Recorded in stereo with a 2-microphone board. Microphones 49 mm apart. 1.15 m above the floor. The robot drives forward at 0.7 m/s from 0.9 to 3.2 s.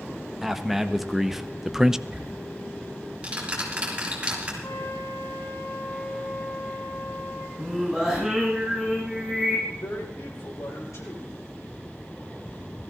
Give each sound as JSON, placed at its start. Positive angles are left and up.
{"t": 0.4, "sound": "a man speaking", "side_deg": -5, "distance_m": 1.2}
{"t": 2.1, "sound": "ticking", "side_deg": -25, "distance_m": 4.0}
{"t": 4.6, "sound": "a trumpet", "side_deg": 75, "distance_m": 5.5}
{"t": 7.6, "sound": "singing", "side_deg": 0, "distance_m": 10.0}
{"t": 9.7, "sound": "a man speaking", "side_deg": 80, "distance_m": 5.5}